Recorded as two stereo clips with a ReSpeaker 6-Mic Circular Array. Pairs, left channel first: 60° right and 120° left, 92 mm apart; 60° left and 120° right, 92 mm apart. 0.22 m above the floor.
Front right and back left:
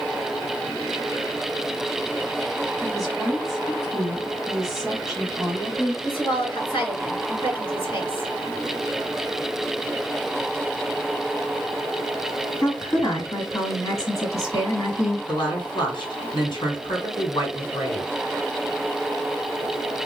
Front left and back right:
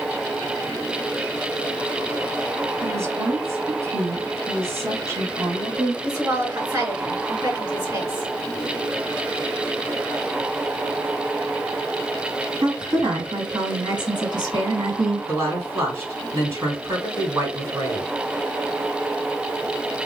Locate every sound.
2.8 s a woman speaking: 155° right, 1.2 m
6.0 s a woman speaking: 70° right, 2.5 m
12.6 s a woman speaking: 105° right, 2.5 m
15.3 s a woman speaking: 65° right, 2.5 m